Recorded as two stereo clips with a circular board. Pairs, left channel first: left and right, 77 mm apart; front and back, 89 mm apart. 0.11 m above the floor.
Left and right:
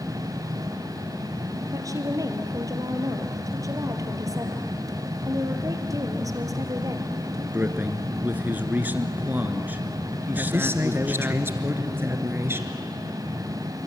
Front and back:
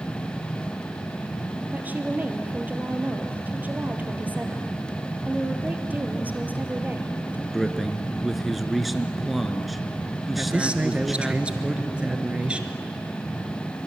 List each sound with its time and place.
1.7 s a woman speaking: 110° right, 2.5 m
7.5 s a man speaking: 95° right, 1.2 m
10.4 s a man speaking: 115° right, 1.8 m